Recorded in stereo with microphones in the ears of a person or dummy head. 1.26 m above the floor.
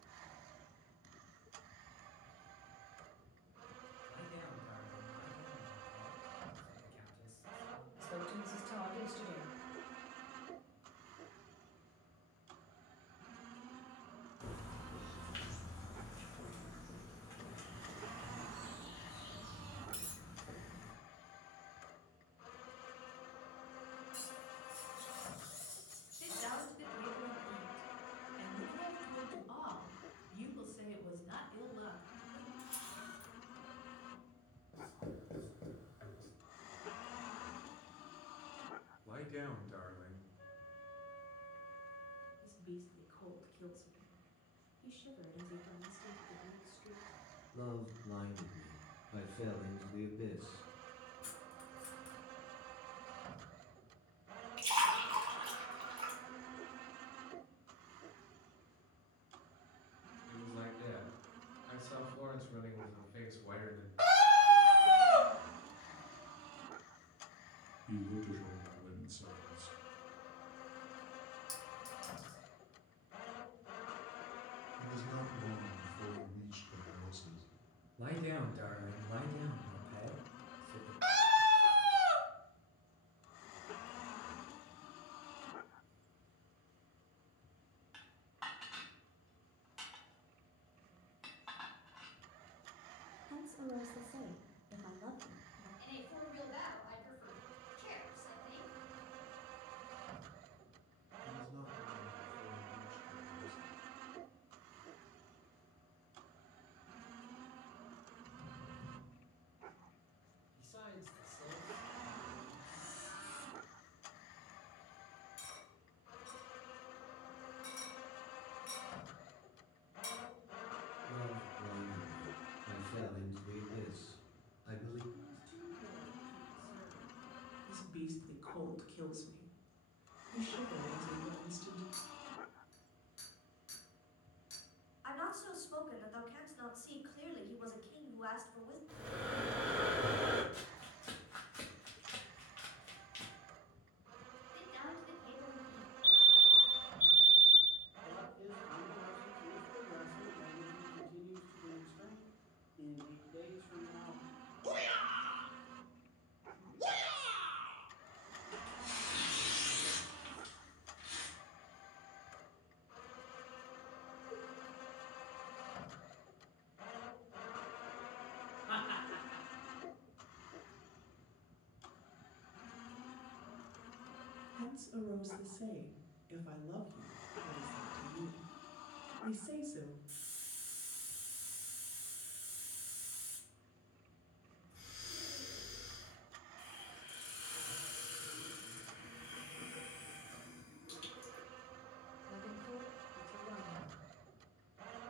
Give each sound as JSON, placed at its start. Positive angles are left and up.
{"t": 4.1, "sound": "a man speaking", "side_deg": 45, "distance_m": 1.0}
{"t": 8.0, "sound": "a woman speaking", "side_deg": 0, "distance_m": 0.8}
{"t": 14.4, "sound": "a bird", "side_deg": 15, "distance_m": 0.8}
{"t": 19.9, "sound": "a dropped coin", "side_deg": -30, "distance_m": 1.2}
{"t": 24.1, "sound": "cutlery clinking", "side_deg": 15, "distance_m": 1.1}
{"t": 26.2, "sound": "a woman speaking", "side_deg": 55, "distance_m": 1.0}
{"t": 32.6, "sound": "a camera shutter", "side_deg": 25, "distance_m": 1.4}
{"t": 34.7, "sound": "writing", "side_deg": 20, "distance_m": 1.1}
{"t": 39.0, "sound": "a man speaking", "side_deg": 5, "distance_m": 0.7}
{"t": 40.4, "sound": "a flute", "side_deg": 70, "distance_m": 1.8}
{"t": 42.4, "sound": "a woman speaking", "side_deg": 80, "distance_m": 1.8}
{"t": 47.5, "sound": "a man speaking", "side_deg": 40, "distance_m": 0.6}
{"t": 51.2, "sound": "cutlery clinking", "side_deg": 60, "distance_m": 0.7}
{"t": 54.6, "sound": "a splash", "side_deg": -20, "distance_m": 0.6}
{"t": 60.3, "sound": "a man speaking", "side_deg": 55, "distance_m": 0.8}
{"t": 64.0, "sound": "a scream", "side_deg": -35, "distance_m": 1.2}
{"t": 67.9, "sound": "a man speaking", "side_deg": -65, "distance_m": 0.9}
{"t": 71.5, "sound": "a clink", "side_deg": 5, "distance_m": 0.6}
{"t": 74.8, "sound": "a man speaking", "side_deg": 65, "distance_m": 1.5}
{"t": 78.0, "sound": "a man speaking", "side_deg": -40, "distance_m": 0.5}
{"t": 81.0, "sound": "a scream", "side_deg": -55, "distance_m": 0.5}
{"t": 87.9, "sound": "dishes clattering", "side_deg": 0, "distance_m": 0.6}
{"t": 93.3, "sound": "a woman speaking", "side_deg": -20, "distance_m": 0.6}
{"t": 95.8, "sound": "a woman speaking", "side_deg": 70, "distance_m": 1.7}
{"t": 101.2, "sound": "a man speaking", "side_deg": -25, "distance_m": 1.0}
{"t": 108.2, "sound": "footsteps", "side_deg": 45, "distance_m": 1.7}
{"t": 110.6, "sound": "a man speaking", "side_deg": 40, "distance_m": 1.1}
{"t": 112.6, "sound": "a squeak", "side_deg": 55, "distance_m": 2.0}
{"t": 115.4, "sound": "cutlery clinking", "side_deg": 55, "distance_m": 1.3}
{"t": 121.1, "sound": "a man speaking", "side_deg": 50, "distance_m": 0.6}
{"t": 125.1, "sound": "a woman speaking", "side_deg": -25, "distance_m": 1.0}
{"t": 127.7, "sound": "a woman speaking", "side_deg": 75, "distance_m": 1.4}
{"t": 131.9, "sound": "a clink", "side_deg": 75, "distance_m": 1.4}
{"t": 135.0, "sound": "a woman speaking", "side_deg": 80, "distance_m": 1.0}
{"t": 138.9, "sound": "breathing", "side_deg": -10, "distance_m": 0.6}
{"t": 140.5, "sound": "crumpling", "side_deg": 15, "distance_m": 0.9}
{"t": 144.5, "sound": "a woman speaking", "side_deg": 60, "distance_m": 1.9}
{"t": 146.0, "sound": "a fire alarm", "side_deg": -5, "distance_m": 1.5}
{"t": 148.0, "sound": "a man speaking", "side_deg": 15, "distance_m": 1.0}
{"t": 154.6, "sound": "a shout", "side_deg": -35, "distance_m": 0.5}
{"t": 158.5, "sound": "tearing paper", "side_deg": 65, "distance_m": 1.6}
{"t": 164.3, "sound": "a cowbell", "side_deg": 75, "distance_m": 1.8}
{"t": 168.7, "sound": "laughter", "side_deg": 35, "distance_m": 1.4}
{"t": 174.6, "sound": "a woman speaking", "side_deg": -40, "distance_m": 0.7}
{"t": 180.1, "sound": "a hiss", "side_deg": -20, "distance_m": 1.4}
{"t": 184.7, "sound": "breathing", "side_deg": 65, "distance_m": 1.9}
{"t": 186.6, "sound": "a hiss", "side_deg": 60, "distance_m": 1.7}
{"t": 192.3, "sound": "a woman speaking", "side_deg": 0, "distance_m": 0.7}